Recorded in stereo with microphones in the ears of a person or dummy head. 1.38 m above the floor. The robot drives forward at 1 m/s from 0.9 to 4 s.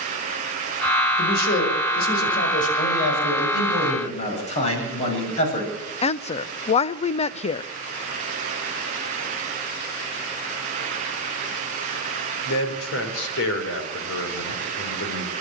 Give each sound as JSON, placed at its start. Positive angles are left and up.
{"t": 1.2, "sound": "a man speaking", "side_deg": 55, "distance_m": 5.5}
{"t": 6.0, "sound": "a woman speaking", "side_deg": 35, "distance_m": 0.7}
{"t": 12.4, "sound": "a man speaking", "side_deg": 80, "distance_m": 5.0}